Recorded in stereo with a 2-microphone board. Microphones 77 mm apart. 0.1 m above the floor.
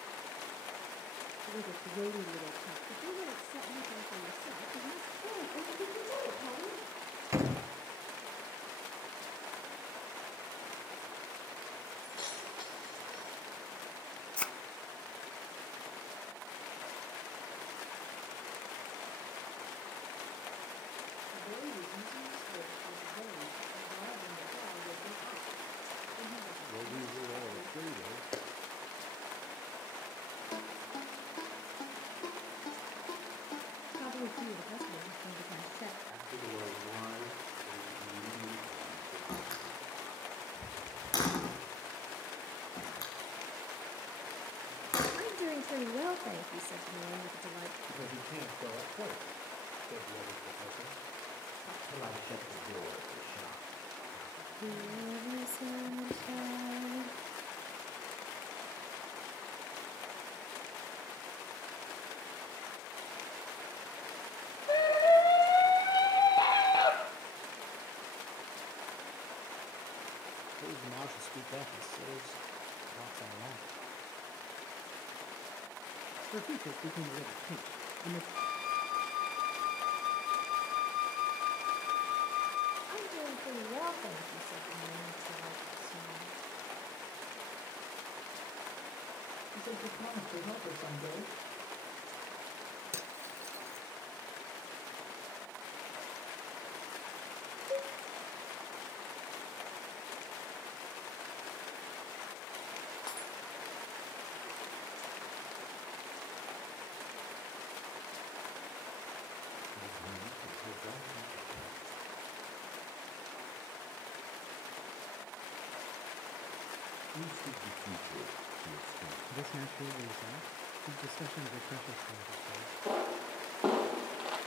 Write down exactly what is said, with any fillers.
With its rotary little tuck, if you let it set anything for yourself, you must play or you can control it, Polly. Well, these are all afraid of. Probably few of the customers when it becomes set. After the word wine, I'm doing pretty well, thank you, said Mary with delight. Because you can't go up first, said the other professor. Till I shut the door of the shop. Every sunshine. Suppose Ma should speak up and saves lots on that. Her features became a little pink, and the pretty well, thank you, said the man with the light smile. He said you promised to help her someday. This is the future, she explained. This naturally leads us to discussion of the precious things of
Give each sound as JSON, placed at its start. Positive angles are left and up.
{"t": 1.5, "sound": "a woman speaking", "side_deg": 0, "distance_m": 1.8}
{"t": 2.9, "sound": "a woman speaking", "side_deg": 10, "distance_m": 1.5}
{"t": 5.2, "sound": "a woman speaking", "side_deg": 30, "distance_m": 4.5}
{"t": 7.3, "sound": "a door slam", "side_deg": -45, "distance_m": 1.4}
{"t": 12.0, "sound": "keys jangling", "side_deg": 80, "distance_m": 8.0}
{"t": 14.4, "sound": "a thud", "side_deg": 15, "distance_m": 0.6}
{"t": 21.3, "sound": "a woman speaking", "side_deg": 70, "distance_m": 5.0}
{"t": 26.7, "sound": "a man speaking", "side_deg": -5, "distance_m": 1.2}
{"t": 28.3, "sound": "a clap", "side_deg": 10, "distance_m": 4.5}
{"t": 30.5, "sound": "a ringtone", "side_deg": 60, "distance_m": 3.0}
{"t": 34.0, "sound": "a woman speaking", "side_deg": 35, "distance_m": 2.0}
{"t": 36.1, "sound": "a man speaking", "side_deg": -5, "distance_m": 8.5}
{"t": 39.3, "sound": "a door slam", "side_deg": 50, "distance_m": 6.5}
{"t": 45.2, "sound": "a woman speaking", "side_deg": -35, "distance_m": 1.4}
{"t": 47.9, "sound": "a man speaking", "side_deg": -25, "distance_m": 3.0}
{"t": 51.6, "sound": "a man speaking", "side_deg": 30, "distance_m": 8.5}
{"t": 54.4, "sound": "singing", "side_deg": -50, "distance_m": 1.5}
{"t": 56.1, "sound": "writing", "side_deg": 20, "distance_m": 0.5}
{"t": 64.7, "sound": "a scream", "side_deg": 60, "distance_m": 2.5}
{"t": 70.5, "sound": "a man speaking", "side_deg": 5, "distance_m": 2.0}
{"t": 76.3, "sound": "a man speaking", "side_deg": 25, "distance_m": 1.4}
{"t": 78.3, "sound": "a flute", "side_deg": 0, "distance_m": 1.5}
{"t": 82.9, "sound": "a woman speaking", "side_deg": -15, "distance_m": 3.5}
{"t": 89.5, "sound": "a man speaking", "side_deg": 70, "distance_m": 5.5}
{"t": 92.9, "sound": "cutlery clinking", "side_deg": -35, "distance_m": 0.8}
{"t": 97.7, "sound": "a cowbell", "side_deg": -65, "distance_m": 1.2}
{"t": 103.1, "sound": "breaking glass", "side_deg": 65, "distance_m": 4.0}
{"t": 109.8, "sound": "a man speaking", "side_deg": 50, "distance_m": 8.0}
{"t": 111.3, "sound": "whispering", "side_deg": 10, "distance_m": 2.5}
{"t": 117.1, "sound": "a man speaking", "side_deg": 30, "distance_m": 3.5}
{"t": 119.3, "sound": "a man speaking", "side_deg": 15, "distance_m": 1.2}
{"t": 122.8, "sound": "a pop", "side_deg": -10, "distance_m": 3.5}